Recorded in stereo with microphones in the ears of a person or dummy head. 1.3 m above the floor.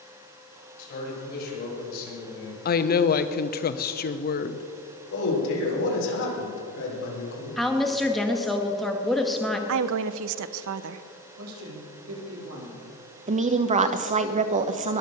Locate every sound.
0.8 s a man speaking: 55° left (ahead or behind), 6 m
2.6 s a woman speaking: 40° left (ahead or behind), 0.8 m
5.1 s a man speaking: 70° left (ahead or behind), 5 m
7.6 s a woman speaking: 5° left (ahead or behind), 1.7 m
9.7 s a woman speaking: 70° right (ahead or behind), 0.6 m
11.4 s a man speaking: 75° right (ahead or behind), 4 m
13.3 s a woman speaking: 40° right (ahead or behind), 1.0 m